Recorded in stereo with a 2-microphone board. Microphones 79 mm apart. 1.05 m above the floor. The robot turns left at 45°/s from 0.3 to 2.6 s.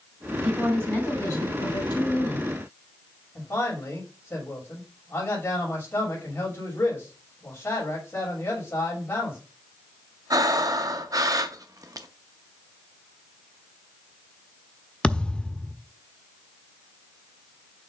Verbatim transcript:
Before his mental vision there were two women. "And finally," said Wilson, "I got down on my stomach and held to his wrist, while Shadrach sat on the other side and balanced."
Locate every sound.
0.4 s a woman speaking: 175° left, 4 m; by 2.5 s 85° left, 4 m
3.4 s a man speaking: 35° left (ahead or behind), 3 m
10.3 s breathing: 50° right (ahead or behind), 0.6 m
15.0 s a thud: 15° left (ahead or behind), 0.6 m